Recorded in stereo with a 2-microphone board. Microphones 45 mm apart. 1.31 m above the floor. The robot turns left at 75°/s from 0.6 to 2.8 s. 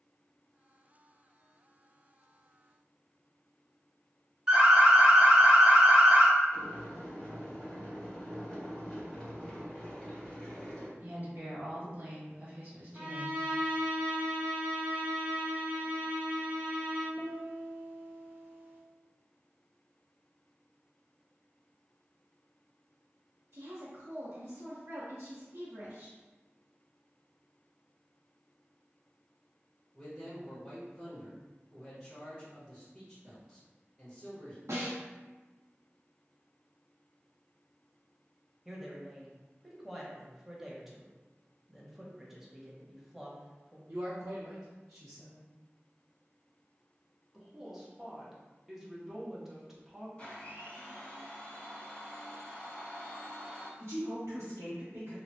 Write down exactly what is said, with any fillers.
He had to bear all the blame of his misdoings. She has a cold and a sore throat, and she's feverish. With them were White Thunder, who had charge of the speech belts, and Silverhue. Here they remained pretty quietly for a day or two. Then footbridges began to be flung. For you are quite right, she said. The whole spot is redolent of topography. Did you hope to escape because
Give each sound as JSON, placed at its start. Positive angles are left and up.
{"t": 4.5, "sound": "an alarm", "side_deg": -15, "distance_m": 1.1}
{"t": 6.5, "sound": "boiling", "side_deg": 0, "distance_m": 2.0}
{"t": 11.0, "sound": "a woman speaking", "side_deg": -45, "distance_m": 1.3}
{"t": 12.9, "sound": "a violin", "side_deg": -30, "distance_m": 1.3}
{"t": 17.2, "sound": "a piano", "side_deg": -50, "distance_m": 0.5}
{"t": 23.5, "sound": "a woman speaking", "side_deg": -60, "distance_m": 0.7}
{"t": 29.9, "sound": "a man speaking", "side_deg": 5, "distance_m": 1.2}
{"t": 34.7, "sound": "a snare drum", "side_deg": -80, "distance_m": 0.6}
{"t": 38.6, "sound": "a man speaking", "side_deg": -5, "distance_m": 0.6}
{"t": 43.9, "sound": "a man speaking", "side_deg": -70, "distance_m": 0.8}
{"t": 47.3, "sound": "a woman speaking", "side_deg": -5, "distance_m": 0.8}
{"t": 50.2, "sound": "a blender", "side_deg": 25, "distance_m": 1.3}
{"t": 53.8, "sound": "a woman speaking", "side_deg": -80, "distance_m": 0.9}